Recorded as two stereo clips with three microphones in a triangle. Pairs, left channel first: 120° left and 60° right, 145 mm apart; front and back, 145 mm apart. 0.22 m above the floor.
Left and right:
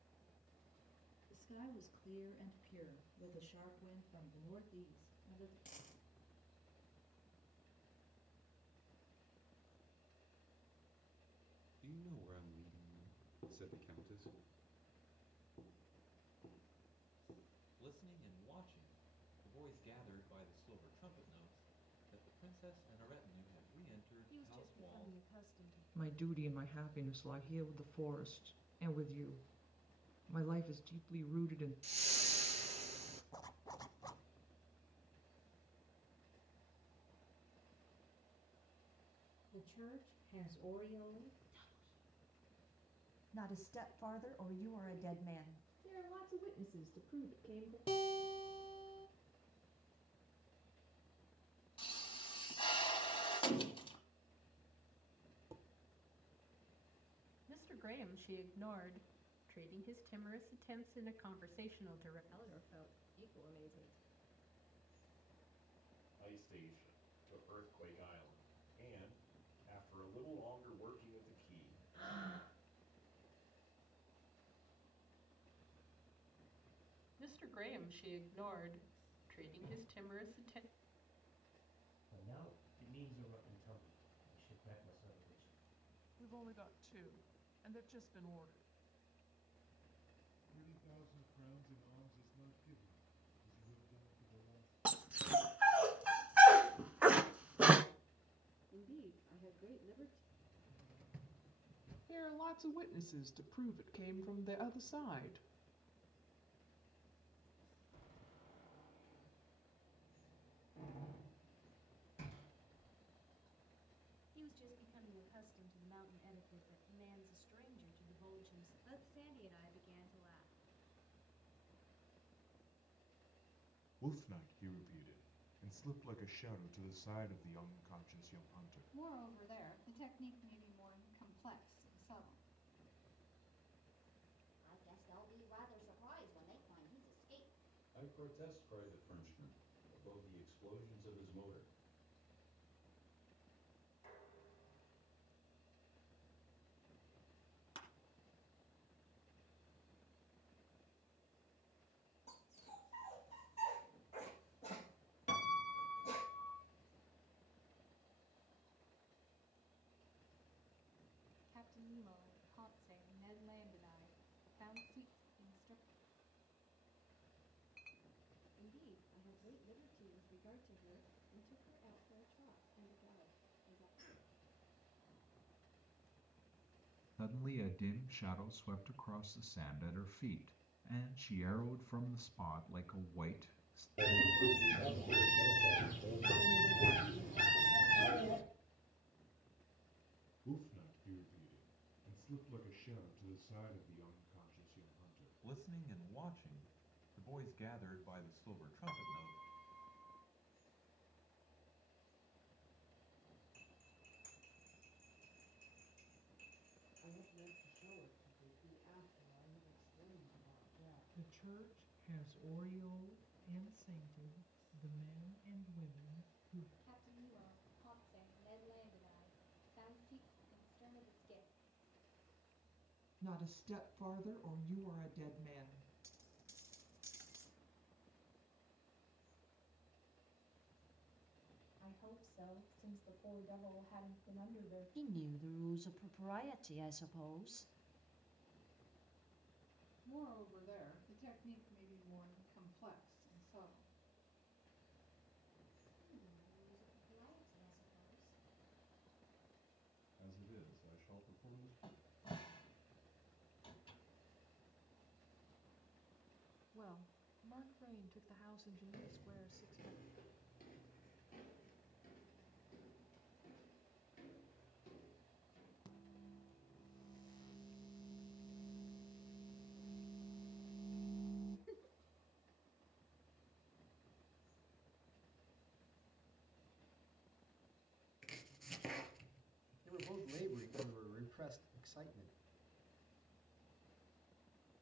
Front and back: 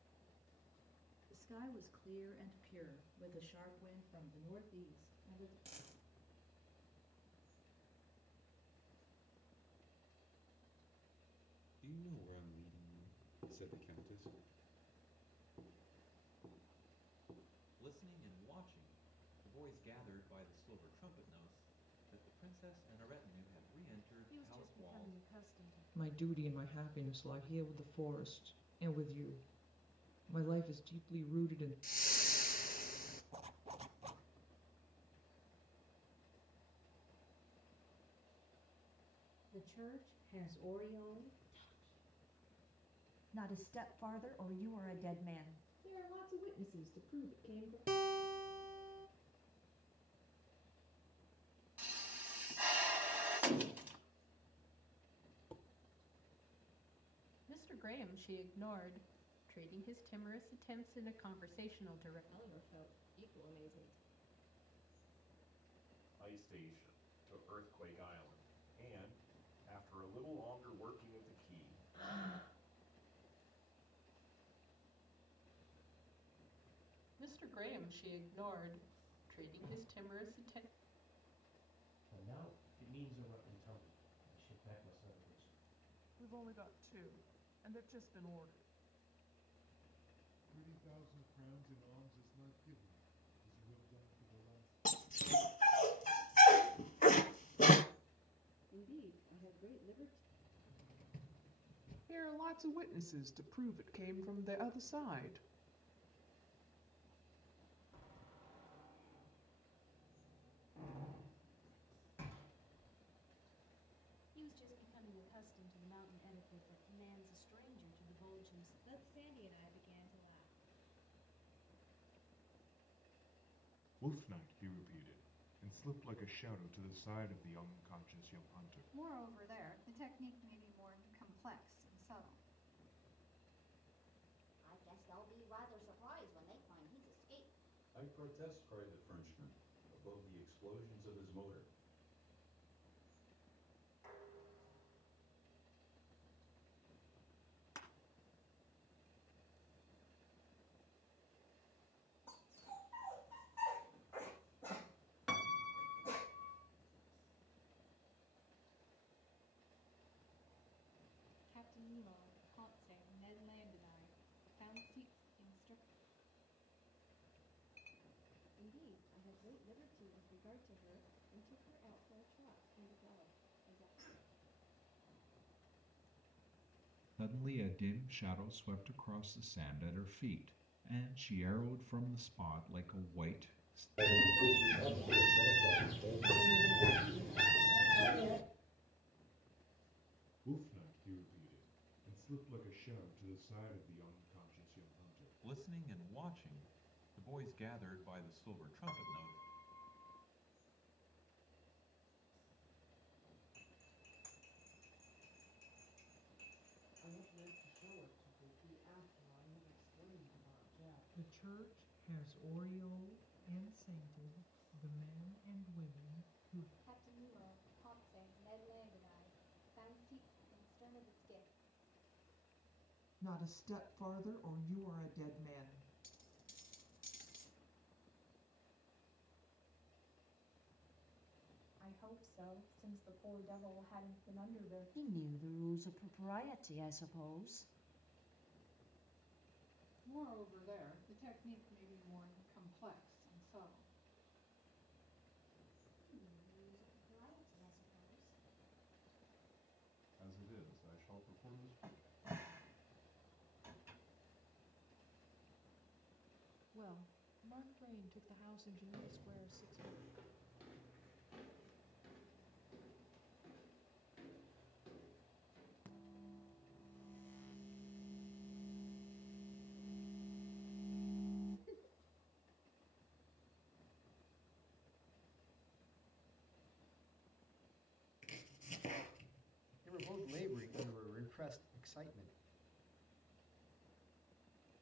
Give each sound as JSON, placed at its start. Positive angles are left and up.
{"t": 1.3, "sound": "a woman speaking", "azimuth_deg": 120, "distance_m": 1.9}
{"t": 5.7, "sound": "a dropped coin", "azimuth_deg": 140, "distance_m": 1.6}
{"t": 11.8, "sound": "a man speaking", "azimuth_deg": -5, "distance_m": 2.0}
{"t": 13.4, "sound": "knocking", "azimuth_deg": 125, "distance_m": 1.9}
{"t": 17.8, "sound": "a man speaking", "azimuth_deg": 65, "distance_m": 3.5}
{"t": 24.3, "sound": "a woman speaking", "azimuth_deg": 65, "distance_m": 1.9}
{"t": 25.9, "sound": "a woman speaking", "azimuth_deg": 40, "distance_m": 1.7}
{"t": 31.8, "sound": "a whoosh", "azimuth_deg": -15, "distance_m": 0.8}
{"t": 33.3, "sound": "a zipper", "azimuth_deg": 170, "distance_m": 0.5}
{"t": 39.5, "sound": "a woman speaking", "azimuth_deg": 70, "distance_m": 5.0}
{"t": 41.5, "sound": "whispering", "azimuth_deg": 20, "distance_m": 2.5}
{"t": 43.3, "sound": "a woman speaking", "azimuth_deg": 65, "distance_m": 1.1}
{"t": 45.8, "sound": "a woman speaking", "azimuth_deg": 55, "distance_m": 4.0}
{"t": 47.9, "sound": "a guitar", "azimuth_deg": 170, "distance_m": 1.0}
{"t": 51.8, "sound": "a pop", "azimuth_deg": 110, "distance_m": 1.8}
{"t": 55.5, "sound": "dishes clattering", "azimuth_deg": -65, "distance_m": 0.7}
{"t": 57.5, "sound": "a woman speaking", "azimuth_deg": -25, "distance_m": 1.5}
{"t": 62.3, "sound": "a woman speaking", "azimuth_deg": 45, "distance_m": 2.5}
{"t": 66.2, "sound": "a man speaking", "azimuth_deg": 95, "distance_m": 10.0}
{"t": 71.9, "sound": "breathing", "azimuth_deg": 60, "distance_m": 4.5}
{"t": 77.2, "sound": "a woman speaking", "azimuth_deg": -135, "distance_m": 1.7}
{"t": 79.6, "sound": "a thud", "azimuth_deg": 65, "distance_m": 6.5}
{"t": 82.1, "sound": "a man speaking", "azimuth_deg": 100, "distance_m": 5.5}
{"t": 86.2, "sound": "a woman speaking", "azimuth_deg": -160, "distance_m": 0.9}
{"t": 90.5, "sound": "a man speaking", "azimuth_deg": 105, "distance_m": 4.5}
{"t": 94.8, "sound": "a dog barking", "azimuth_deg": 20, "distance_m": 0.7}
{"t": 98.7, "sound": "a woman speaking", "azimuth_deg": 30, "distance_m": 4.0}
{"t": 100.3, "sound": "a cupboard door", "azimuth_deg": 20, "distance_m": 2.0}
{"t": 102.1, "sound": "a woman speaking", "azimuth_deg": 140, "distance_m": 1.1}
{"t": 107.9, "sound": "a door slam", "azimuth_deg": 75, "distance_m": 6.5}
{"t": 114.3, "sound": "a woman speaking", "azimuth_deg": -30, "distance_m": 1.8}
{"t": 118.8, "sound": "a woman speaking", "azimuth_deg": 25, "distance_m": 3.0}
{"t": 124.0, "sound": "a man speaking", "azimuth_deg": 70, "distance_m": 1.3}
{"t": 128.9, "sound": "a woman speaking", "azimuth_deg": 125, "distance_m": 1.7}
{"t": 134.6, "sound": "a woman speaking", "azimuth_deg": 85, "distance_m": 8.5}
{"t": 137.9, "sound": "a man speaking", "azimuth_deg": 80, "distance_m": 10.0}
{"t": 144.0, "sound": "dishes clattering", "azimuth_deg": 75, "distance_m": 9.0}
{"t": 147.8, "sound": "crushing", "azimuth_deg": 70, "distance_m": 2.5}
{"t": 152.3, "sound": "a dog barking", "azimuth_deg": 75, "distance_m": 4.5}
{"t": 155.3, "sound": "a piano", "azimuth_deg": 90, "distance_m": 2.0}
{"t": 161.5, "sound": "a woman speaking", "azimuth_deg": -5, "distance_m": 1.8}
{"t": 164.8, "sound": "a clink", "azimuth_deg": 25, "distance_m": 1.1}
{"t": 168.6, "sound": "a woman speaking", "azimuth_deg": 75, "distance_m": 4.5}
{"t": 174.0, "sound": "a cough", "azimuth_deg": 75, "distance_m": 7.5}
{"t": 177.2, "sound": "a man speaking", "azimuth_deg": -175, "distance_m": 1.5}
{"t": 184.0, "sound": "a scream", "azimuth_deg": 90, "distance_m": 5.0}
{"t": 190.4, "sound": "a man speaking", "azimuth_deg": 105, "distance_m": 5.0}
{"t": 195.4, "sound": "a man speaking", "azimuth_deg": 95, "distance_m": 1.0}
{"t": 198.9, "sound": "a piano", "azimuth_deg": 20, "distance_m": 0.7}
{"t": 203.5, "sound": "cutlery clinking", "azimuth_deg": 90, "distance_m": 9.5}
{"t": 207.0, "sound": "a woman speaking", "azimuth_deg": 90, "distance_m": 7.5}
{"t": 211.2, "sound": "a woman speaking", "azimuth_deg": -45, "distance_m": 1.6}
{"t": 216.8, "sound": "a woman speaking", "azimuth_deg": 70, "distance_m": 7.5}
{"t": 223.2, "sound": "a woman speaking", "azimuth_deg": -55, "distance_m": 2.0}
{"t": 226.0, "sound": "a dropped coin", "azimuth_deg": 10, "distance_m": 1.6}
{"t": 231.8, "sound": "a woman speaking", "azimuth_deg": 95, "distance_m": 9.0}
{"t": 234.9, "sound": "a woman speaking", "azimuth_deg": 40, "distance_m": 1.0}
{"t": 240.1, "sound": "a woman speaking", "azimuth_deg": 85, "distance_m": 7.0}
{"t": 246.0, "sound": "a woman speaking", "azimuth_deg": 100, "distance_m": 6.0}
{"t": 250.2, "sound": "a man speaking", "azimuth_deg": 95, "distance_m": 8.5}
{"t": 251.8, "sound": "a cupboard door", "azimuth_deg": 120, "distance_m": 1.0}
{"t": 256.7, "sound": "a woman speaking", "azimuth_deg": -155, "distance_m": 1.1}
{"t": 258.9, "sound": "footsteps", "azimuth_deg": 135, "distance_m": 1.6}
{"t": 265.9, "sound": "a microwave", "azimuth_deg": 75, "distance_m": 1.6}
{"t": 271.7, "sound": "a giggle", "azimuth_deg": 25, "distance_m": 1.4}
{"t": 278.2, "sound": "chopping", "azimuth_deg": 30, "distance_m": 1.3}
{"t": 279.9, "sound": "a man speaking", "azimuth_deg": -100, "distance_m": 1.7}